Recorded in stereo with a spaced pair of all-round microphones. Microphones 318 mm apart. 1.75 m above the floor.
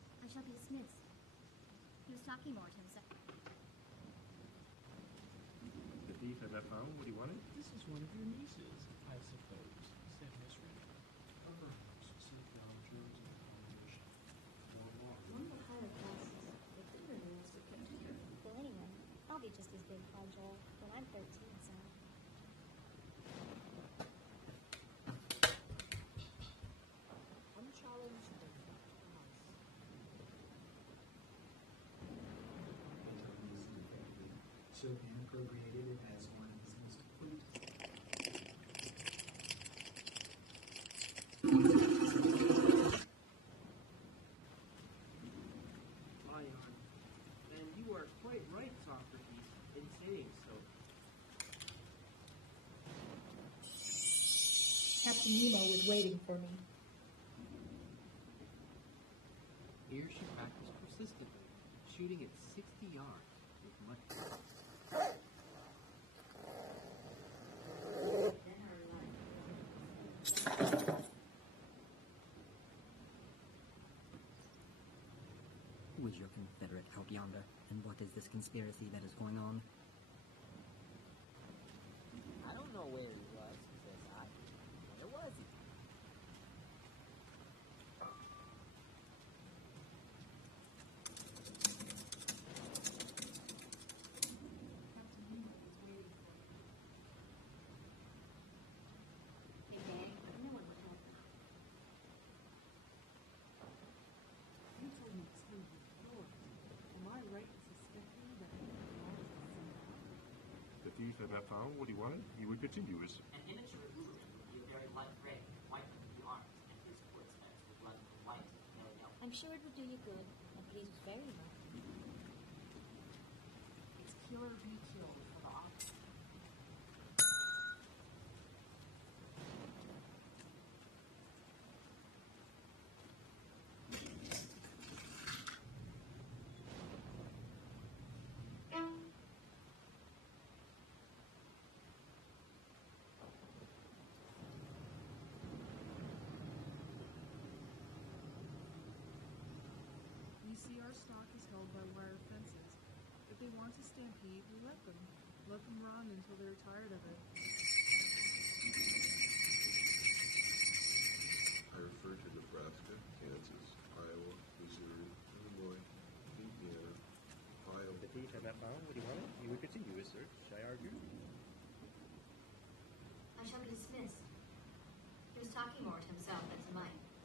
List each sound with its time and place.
0.2 s a woman speaking: 45° left (ahead or behind), 1.2 m
3.1 s knocking: 60° left (ahead or behind), 4.5 m
6.1 s a man speaking: 50° left (ahead or behind), 2 m
7.5 s a woman speaking: 35° right (ahead or behind), 0.8 m
11.4 s a man speaking: 65° left (ahead or behind), 4.5 m
15.3 s a woman speaking: 75° left (ahead or behind), 5.5 m
18.4 s a woman speaking: 15° right (ahead or behind), 1.1 m
24.0 s a clap: 45° left (ahead or behind), 1.5 m
25.4 s tapping: 25° left (ahead or behind), 6 m
27.6 s a woman speaking: 25° right (ahead or behind), 1.1 m
33.0 s a man speaking: 70° left (ahead or behind), 5.5 m
37.5 s crushing: centre (ahead or behind), 0.6 m
41.4 s a splash: 50° right (ahead or behind), 0.5 m
46.2 s a man speaking: 55° left (ahead or behind), 2 m
51.4 s crushing: 35° left (ahead or behind), 1.3 m
53.6 s a chime: 10° left (ahead or behind), 1.4 m
55.0 s a woman speaking: 25° left (ahead or behind), 3 m
59.9 s a man speaking: 60° left (ahead or behind), 1.4 m
64.1 s a zipper: 10° right (ahead or behind), 0.8 m
68.4 s a woman speaking: 80° left, 4.5 m
70.2 s breaking glass: centre (ahead or behind), 3 m
76.0 s a man speaking: 50° left (ahead or behind), 0.5 m
82.4 s a man speaking: 15° left (ahead or behind), 0.7 m
88.0 s a piano: 30° left (ahead or behind), 8.5 m
91.0 s typing on a keyboard: 30° left (ahead or behind), 1.3 m
95.0 s a woman speaking: 65° left (ahead or behind), 3.5 m
99.7 s a woman speaking: 70° left (ahead or behind), 5 m
104.8 s a woman speaking: 25° left (ahead or behind), 1.3 m
110.8 s a man speaking: 75° left (ahead or behind), 0.9 m
113.3 s a man speaking: 85° left, 7 m
119.2 s a woman speaking: 15° left (ahead or behind), 1.2 m
124.0 s a woman speaking: 60° left (ahead or behind), 2.5 m
125.8 s cutlery clinking: 25° left (ahead or behind), 1.6 m
127.2 s a buzzer: 10° left (ahead or behind), 0.9 m
133.9 s tearing paper: 60° left (ahead or behind), 5.5 m
135.6 s a camera shutter: 35° left (ahead or behind), 7 m
138.7 s a violin: 25° left (ahead or behind), 4 m
144.4 s a bird: 10° left (ahead or behind), 4.5 m
150.4 s a woman speaking: 45° left (ahead or behind), 0.7 m
157.4 s a bell: 50° left (ahead or behind), 0.8 m
161.7 s a man speaking: 60° left (ahead or behind), 2.0 m
168.0 s a man speaking: 30° left (ahead or behind), 0.6 m
173.4 s a woman speaking: 85° left, 6 m